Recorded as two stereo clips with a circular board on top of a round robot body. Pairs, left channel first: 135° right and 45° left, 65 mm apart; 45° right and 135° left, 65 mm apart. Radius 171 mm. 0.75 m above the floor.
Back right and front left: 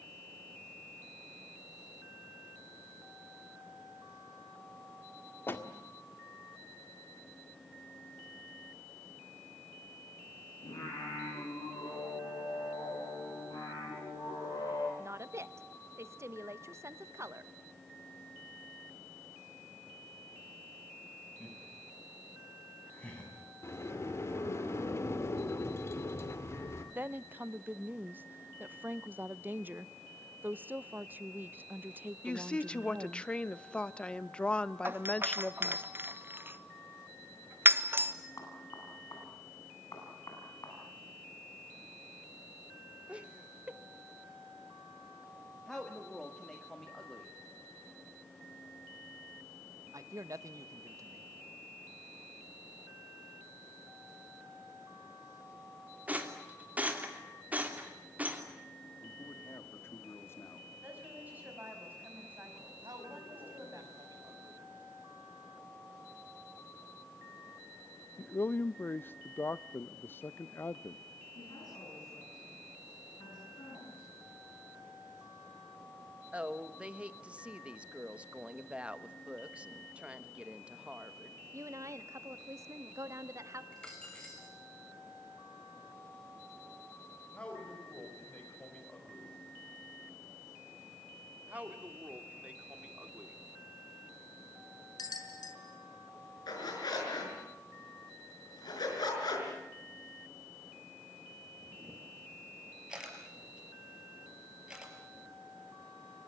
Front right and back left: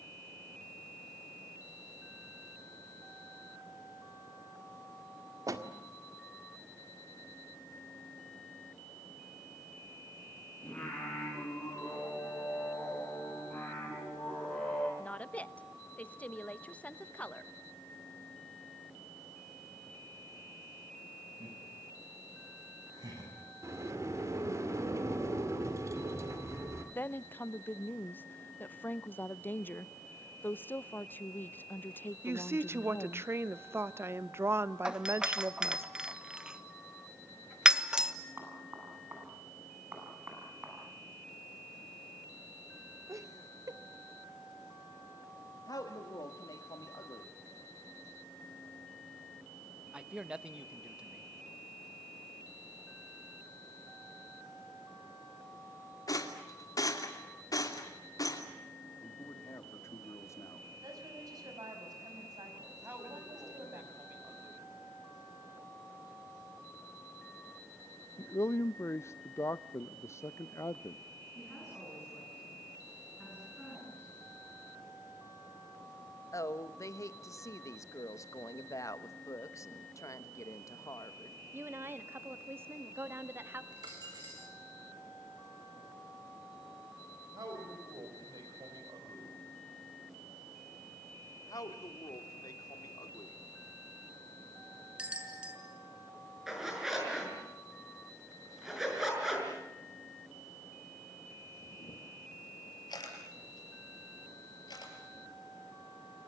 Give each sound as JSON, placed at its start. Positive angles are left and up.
{"t": 5.5, "sound": "a door slam", "azimuth_deg": 170, "distance_m": 1.8}
{"t": 10.6, "sound": "singing", "azimuth_deg": -120, "distance_m": 7.0}
{"t": 15.0, "sound": "a woman speaking", "azimuth_deg": 20, "distance_m": 1.1}
{"t": 21.4, "sound": "laughter", "azimuth_deg": 155, "distance_m": 8.5}
{"t": 23.6, "sound": "a sliding door", "azimuth_deg": 180, "distance_m": 2.0}
{"t": 26.9, "sound": "a woman speaking", "azimuth_deg": 0, "distance_m": 0.7}
{"t": 32.2, "sound": "a woman speaking", "azimuth_deg": 160, "distance_m": 0.9}
{"t": 34.9, "sound": "a doorbell", "azimuth_deg": 65, "distance_m": 1.7}
{"t": 38.4, "sound": "knocking", "azimuth_deg": -170, "distance_m": 8.0}
{"t": 43.1, "sound": "laughter", "azimuth_deg": 115, "distance_m": 1.6}
{"t": 45.7, "sound": "a man speaking", "azimuth_deg": -50, "distance_m": 2.0}
{"t": 49.9, "sound": "a man speaking", "azimuth_deg": 65, "distance_m": 1.0}
{"t": 56.1, "sound": "a rattle", "azimuth_deg": -20, "distance_m": 3.0}
{"t": 59.0, "sound": "a man speaking", "azimuth_deg": -85, "distance_m": 2.5}
{"t": 60.8, "sound": "a woman speaking", "azimuth_deg": 110, "distance_m": 6.0}
{"t": 62.8, "sound": "a man speaking", "azimuth_deg": 75, "distance_m": 6.0}
{"t": 68.2, "sound": "a man speaking", "azimuth_deg": -85, "distance_m": 0.5}
{"t": 71.3, "sound": "a woman speaking", "azimuth_deg": -135, "distance_m": 9.5}
{"t": 76.3, "sound": "a woman speaking", "azimuth_deg": -25, "distance_m": 1.5}
{"t": 81.5, "sound": "a woman speaking", "azimuth_deg": 80, "distance_m": 1.5}
{"t": 83.7, "sound": "a dropped coin", "azimuth_deg": 150, "distance_m": 3.5}
{"t": 87.3, "sound": "a man speaking", "azimuth_deg": 155, "distance_m": 4.5}
{"t": 91.5, "sound": "a man speaking", "azimuth_deg": -20, "distance_m": 2.5}
{"t": 95.0, "sound": "a bell", "azimuth_deg": -150, "distance_m": 5.5}
{"t": 96.5, "sound": "a zipper", "azimuth_deg": -140, "distance_m": 6.5}
{"t": 101.6, "sound": "a camera shutter", "azimuth_deg": -30, "distance_m": 4.0}